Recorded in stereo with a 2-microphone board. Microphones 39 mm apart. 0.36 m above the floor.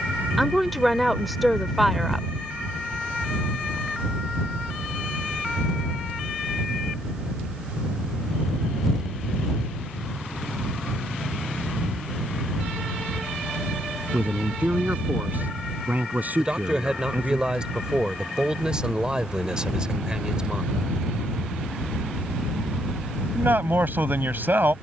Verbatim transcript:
I'm going to run out and stir the fire up. With an inferior force, Grant was superior. The doctor had not realized before the boldness and liveliness of his companion's mind. Not more so than yourself.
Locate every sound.
0.4 s a woman speaking: centre (ahead or behind)
14.1 s a man speaking: 45° right (ahead or behind)
16.4 s a man speaking: 20° right (ahead or behind)
23.4 s a man speaking: 60° right (ahead or behind)